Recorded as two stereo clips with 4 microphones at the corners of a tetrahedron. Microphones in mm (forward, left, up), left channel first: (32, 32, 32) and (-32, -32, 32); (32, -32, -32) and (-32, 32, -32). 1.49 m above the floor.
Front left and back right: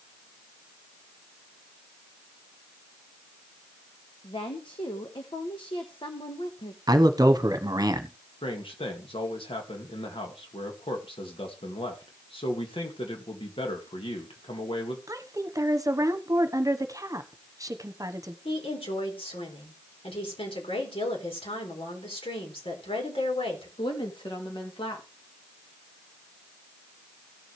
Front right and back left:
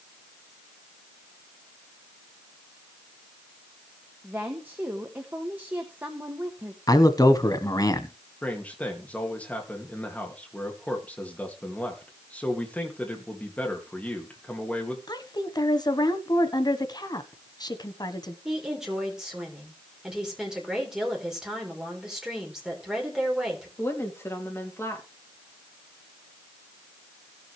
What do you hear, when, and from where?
4.2 s a woman speaking: 65° left, 1.4 m
6.9 s a man speaking: 90° right, 1.1 m
8.4 s a man speaking: 30° left, 2.0 m
15.1 s a woman speaking: 85° right, 1.1 m
18.4 s a woman speaking: 50° left, 4 m
23.8 s a woman speaking: 15° left, 3 m